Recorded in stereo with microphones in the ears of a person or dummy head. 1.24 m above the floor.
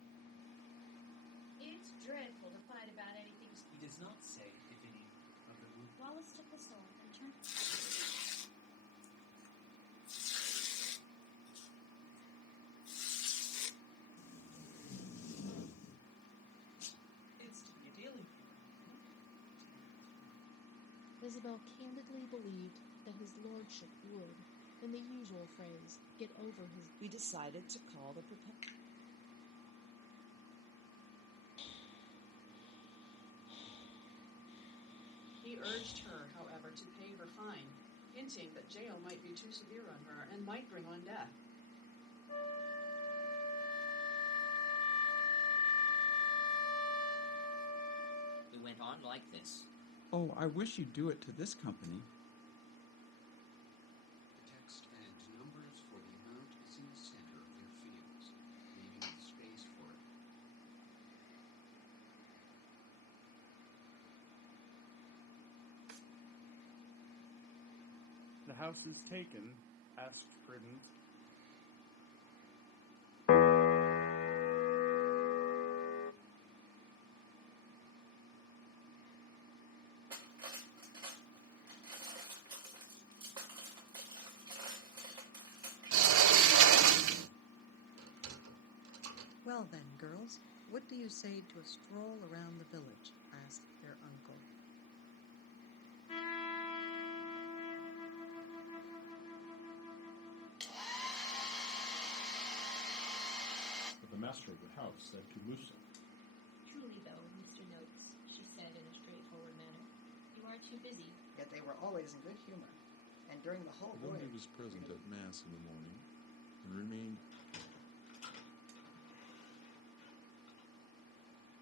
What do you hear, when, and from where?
1.6 s a woman speaking: 45° left (ahead or behind), 5 m
3.7 s a man speaking: 40° left (ahead or behind), 3 m
6.0 s a woman speaking: 30° left (ahead or behind), 2 m
7.4 s tearing paper: 60° left (ahead or behind), 1.1 m
14.2 s tape being pulled: 80° left, 1.7 m
17.4 s a woman speaking: 55° left (ahead or behind), 6 m
21.2 s a woman speaking: 35° left (ahead or behind), 0.5 m
27.0 s a woman speaking: 25° right (ahead or behind), 0.7 m
28.6 s a finger snap: 30° left (ahead or behind), 1.5 m
31.6 s breathing: 35° left (ahead or behind), 1.4 m
35.4 s a woman speaking: 5° left (ahead or behind), 5 m
42.3 s a flute: 45° left (ahead or behind), 2.5 m
48.5 s a man speaking: 70° left (ahead or behind), 1.9 m
50.1 s a man speaking: 55° left (ahead or behind), 0.6 m
54.4 s a man speaking: 45° left (ahead or behind), 3.5 m
59.0 s a gunshot: 20° left (ahead or behind), 1.0 m
65.9 s a drawer: 50° right (ahead or behind), 1.2 m
68.5 s a man speaking: 5° right (ahead or behind), 0.9 m
73.3 s a piano: 45° left (ahead or behind), 0.7 m
80.1 s cutlery clinking: 20° right (ahead or behind), 1.6 m
85.9 s a sliding door: 75° right (ahead or behind), 0.9 m
88.0 s a sliding door: 85° right, 1.4 m
89.5 s a woman speaking: 55° left (ahead or behind), 0.7 m
96.1 s a trumpet: 35° left (ahead or behind), 4.5 m
100.6 s a hair dryer: 5° left (ahead or behind), 2.5 m
104.0 s a man speaking: 45° left (ahead or behind), 1.7 m
106.7 s a woman speaking: 35° left (ahead or behind), 3.5 m
111.3 s a man speaking: 55° left (ahead or behind), 1.9 m
113.9 s a man speaking: 25° left (ahead or behind), 0.6 m
117.3 s a sliding door: 40° left (ahead or behind), 1.9 m